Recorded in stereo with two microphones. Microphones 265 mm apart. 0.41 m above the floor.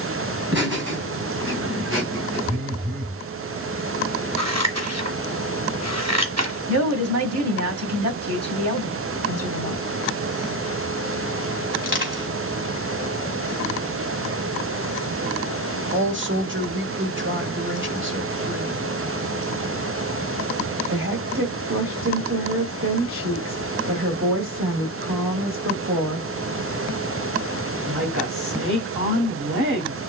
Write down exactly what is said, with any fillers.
No, it is my duty now to conduct you to the Elder, answered the monk. All soldier weakly trying to wrench himself free. The hectic flushed into her thin cheeks, but her voice sounded calm as before. Like a snake on legs,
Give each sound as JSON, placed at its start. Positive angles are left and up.
{"t": 0.5, "sound": "laughter", "side_deg": -45, "distance_m": 3.5}
{"t": 2.5, "sound": "a phone buzzing", "side_deg": -55, "distance_m": 2.0}
{"t": 4.4, "sound": "scissors", "side_deg": -75, "distance_m": 1.3}
{"t": 6.7, "sound": "a woman speaking", "side_deg": -65, "distance_m": 2.5}
{"t": 11.8, "sound": "crushing", "side_deg": -50, "distance_m": 4.0}
{"t": 15.9, "sound": "a man speaking", "side_deg": -45, "distance_m": 1.3}
{"t": 20.9, "sound": "a woman speaking", "side_deg": -50, "distance_m": 1.6}
{"t": 27.9, "sound": "a woman speaking", "side_deg": -55, "distance_m": 2.5}